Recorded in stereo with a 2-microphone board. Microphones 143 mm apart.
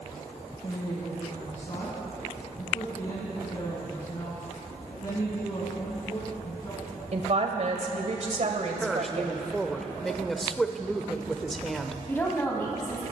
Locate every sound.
0.6 s a woman speaking: 40° left (ahead or behind), 4 m
7.1 s a woman speaking: 50° right (ahead or behind), 1.7 m
8.8 s a woman speaking: centre (ahead or behind), 1.0 m
12.1 s a woman speaking: 15° left (ahead or behind), 2.5 m